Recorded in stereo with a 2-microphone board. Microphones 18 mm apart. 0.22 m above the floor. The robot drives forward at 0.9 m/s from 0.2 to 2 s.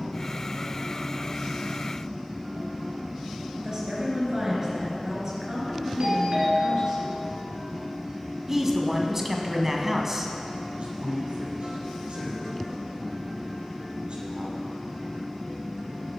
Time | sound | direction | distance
3.6 | a woman speaking | 35° right (ahead or behind) | 4 m
6.0 | a doorbell | 60° right (ahead or behind) | 3.5 m
8.5 | a man speaking | 20° right (ahead or behind) | 1.6 m
10.8 | a man speaking | 75° right (ahead or behind) | 5 m